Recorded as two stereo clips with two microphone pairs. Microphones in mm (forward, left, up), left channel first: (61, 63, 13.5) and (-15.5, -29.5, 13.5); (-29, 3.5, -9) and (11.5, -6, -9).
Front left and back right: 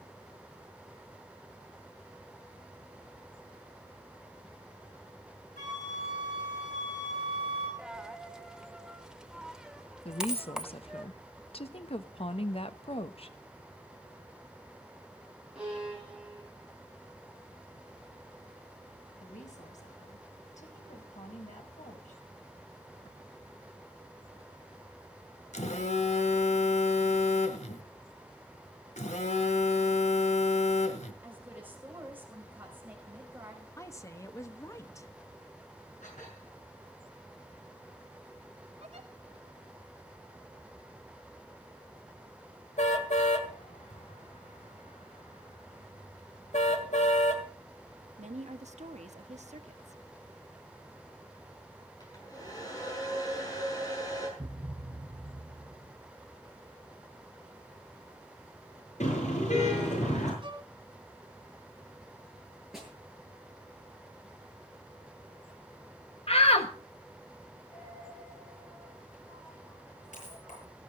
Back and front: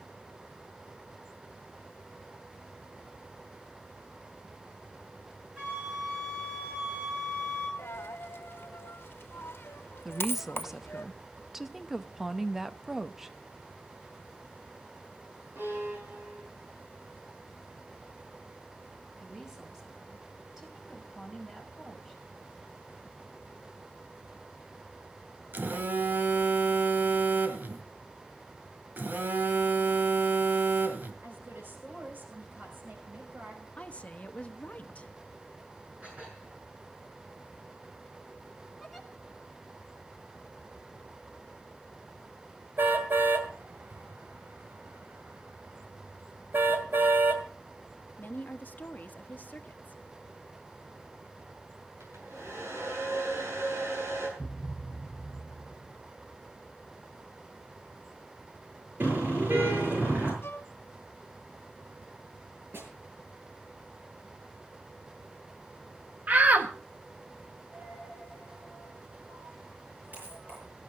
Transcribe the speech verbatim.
The resource of her, to think of pawning that brooch. The resource of her, to think of pawning that brooch. As good as Thor's when he caught Snake in Midgard. I say it was right. Many are the stories of his circuits.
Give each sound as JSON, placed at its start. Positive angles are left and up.
{"t": 5.6, "sound": "a flute", "azimuth_deg": 60, "distance_m": 6.5}
{"t": 7.8, "sound": "a dropped coin", "azimuth_deg": 145, "distance_m": 1.0}
{"t": 10.1, "sound": "a woman speaking", "azimuth_deg": 65, "distance_m": 1.0}
{"t": 15.6, "sound": "a violin", "azimuth_deg": -50, "distance_m": 7.0}
{"t": 19.2, "sound": "a woman speaking", "azimuth_deg": 70, "distance_m": 5.0}
{"t": 25.5, "sound": "a phone buzzing", "azimuth_deg": 30, "distance_m": 1.9}
{"t": 31.2, "sound": "a woman speaking", "azimuth_deg": -55, "distance_m": 5.5}
{"t": 33.8, "sound": "a woman speaking", "azimuth_deg": 110, "distance_m": 1.0}
{"t": 36.0, "sound": "dishes clattering", "azimuth_deg": 50, "distance_m": 7.0}
{"t": 38.8, "sound": "a giggle", "azimuth_deg": -100, "distance_m": 3.0}
{"t": 42.8, "sound": "a car horn", "azimuth_deg": 25, "distance_m": 2.0}
{"t": 48.2, "sound": "a woman speaking", "azimuth_deg": -145, "distance_m": 1.1}
{"t": 52.0, "sound": "a hair dryer", "azimuth_deg": -10, "distance_m": 6.0}
{"t": 54.4, "sound": "a thud", "azimuth_deg": -85, "distance_m": 3.0}
{"t": 59.0, "sound": "a car horn", "azimuth_deg": 25, "distance_m": 7.5}
{"t": 60.4, "sound": "a violin", "azimuth_deg": -175, "distance_m": 1.7}
{"t": 62.7, "sound": "a snare drum", "azimuth_deg": -45, "distance_m": 8.5}
{"t": 66.3, "sound": "a shout", "azimuth_deg": 25, "distance_m": 1.2}
{"t": 67.7, "sound": "a dropped coin", "azimuth_deg": 35, "distance_m": 9.5}